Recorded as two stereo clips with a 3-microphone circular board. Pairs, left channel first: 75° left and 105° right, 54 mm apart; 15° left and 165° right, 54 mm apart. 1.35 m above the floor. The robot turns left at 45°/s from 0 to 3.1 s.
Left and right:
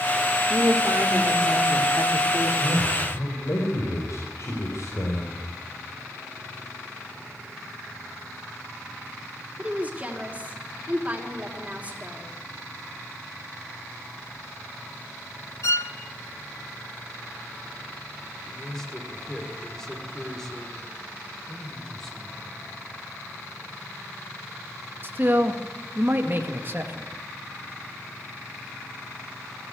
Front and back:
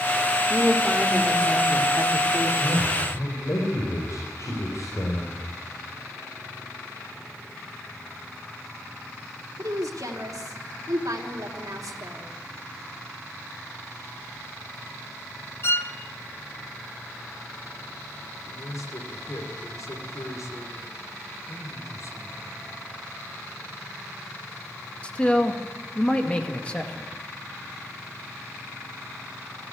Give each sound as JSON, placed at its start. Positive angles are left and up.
{"t": 0.5, "sound": "a woman speaking", "azimuth_deg": -65, "distance_m": 3.0}
{"t": 2.6, "sound": "a man speaking", "azimuth_deg": 65, "distance_m": 4.0}
{"t": 9.6, "sound": "a woman speaking", "azimuth_deg": -170, "distance_m": 3.5}
{"t": 15.6, "sound": "a violin", "azimuth_deg": 55, "distance_m": 0.8}
{"t": 18.4, "sound": "a man speaking", "azimuth_deg": -10, "distance_m": 5.5}
{"t": 25.0, "sound": "a man speaking", "azimuth_deg": -55, "distance_m": 2.0}